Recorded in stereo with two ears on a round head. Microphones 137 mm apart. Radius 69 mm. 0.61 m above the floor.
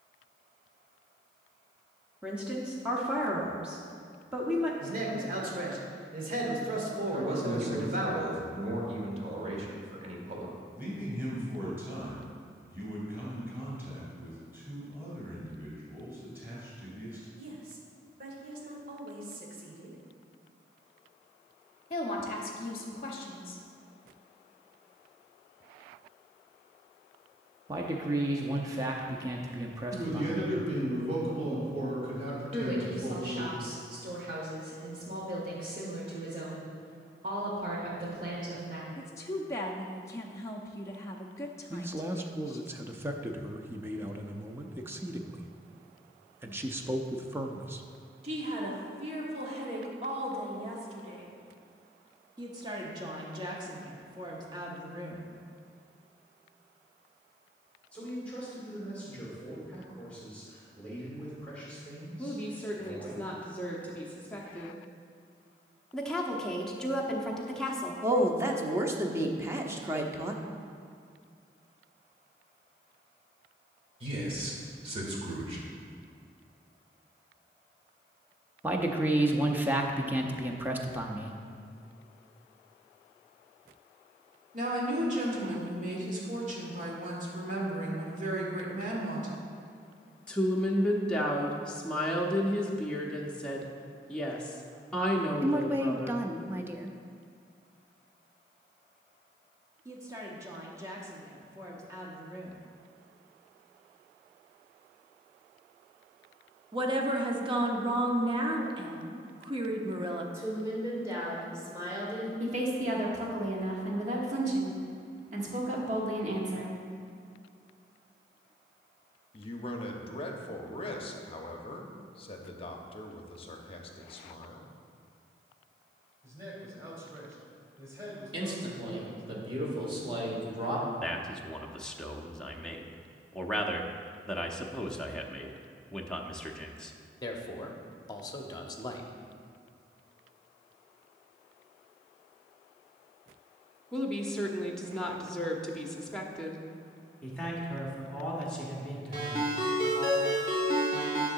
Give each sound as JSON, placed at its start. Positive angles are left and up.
{"t": 2.2, "sound": "a woman speaking", "side_deg": -5, "distance_m": 1.0}
{"t": 4.8, "sound": "a man speaking", "side_deg": -60, "distance_m": 1.9}
{"t": 7.1, "sound": "a man speaking", "side_deg": -45, "distance_m": 1.8}
{"t": 10.8, "sound": "a man speaking", "side_deg": -15, "distance_m": 3.0}
{"t": 17.4, "sound": "a woman speaking", "side_deg": -65, "distance_m": 2.0}
{"t": 21.9, "sound": "a woman speaking", "side_deg": 40, "distance_m": 0.9}
{"t": 27.7, "sound": "a man speaking", "side_deg": -20, "distance_m": 0.6}
{"t": 29.9, "sound": "a man speaking", "side_deg": -45, "distance_m": 3.0}
{"t": 32.5, "sound": "a woman speaking", "side_deg": -45, "distance_m": 1.8}
{"t": 39.0, "sound": "a woman speaking", "side_deg": 20, "distance_m": 0.5}
{"t": 41.7, "sound": "a man speaking", "side_deg": -15, "distance_m": 0.6}
{"t": 48.2, "sound": "a woman speaking", "side_deg": -40, "distance_m": 1.5}
{"t": 52.4, "sound": "a woman speaking", "side_deg": -30, "distance_m": 1.3}
{"t": 57.9, "sound": "a man speaking", "side_deg": 10, "distance_m": 2.0}
{"t": 62.2, "sound": "a woman speaking", "side_deg": 10, "distance_m": 0.8}
{"t": 65.9, "sound": "a woman speaking", "side_deg": 5, "distance_m": 1.0}
{"t": 68.0, "sound": "a woman speaking", "side_deg": -20, "distance_m": 0.9}
{"t": 74.0, "sound": "a man speaking", "side_deg": -35, "distance_m": 1.8}
{"t": 78.6, "sound": "a man speaking", "side_deg": -10, "distance_m": 0.6}
{"t": 84.5, "sound": "a woman speaking", "side_deg": -55, "distance_m": 2.0}
{"t": 90.3, "sound": "a woman speaking", "side_deg": 5, "distance_m": 0.7}
{"t": 95.4, "sound": "a woman speaking", "side_deg": -15, "distance_m": 0.5}
{"t": 99.8, "sound": "a woman speaking", "side_deg": -20, "distance_m": 1.3}
{"t": 106.7, "sound": "a woman speaking", "side_deg": -35, "distance_m": 0.9}
{"t": 110.3, "sound": "a woman speaking", "side_deg": -20, "distance_m": 2.5}
{"t": 112.4, "sound": "a woman speaking", "side_deg": -50, "distance_m": 1.5}
{"t": 119.3, "sound": "a man speaking", "side_deg": 35, "distance_m": 0.8}
{"t": 126.2, "sound": "a man speaking", "side_deg": -20, "distance_m": 2.5}
{"t": 128.3, "sound": "a man speaking", "side_deg": -35, "distance_m": 1.9}
{"t": 131.0, "sound": "a man speaking", "side_deg": 5, "distance_m": 0.7}
{"t": 137.2, "sound": "a man speaking", "side_deg": 25, "distance_m": 0.8}
{"t": 143.9, "sound": "a woman speaking", "side_deg": 5, "distance_m": 1.0}
{"t": 147.2, "sound": "a man speaking", "side_deg": 5, "distance_m": 1.3}
{"t": 149.1, "sound": "a ringtone", "side_deg": -35, "distance_m": 3.0}